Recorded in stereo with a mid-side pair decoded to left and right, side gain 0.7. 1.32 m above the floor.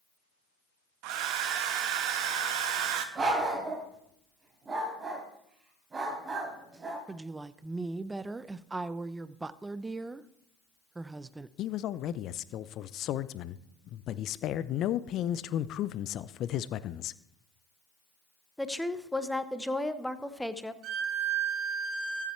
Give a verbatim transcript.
Would you like me better if I were your butler, dear? Her husband. He was already a skillful swordsman, but he spared no pains to improve himself with his weapons. The truth was that the joy of Barkilphedro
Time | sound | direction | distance
1.0 | a hair dryer | 65° right | 1.2 m
3.1 | a dog barking | 25° right | 4 m
7.1 | a woman speaking | 15° right | 0.6 m
11.6 | a man speaking | 50° left | 0.6 m
18.6 | a woman speaking | straight ahead | 0.9 m
20.8 | a violin | 55° right | 3 m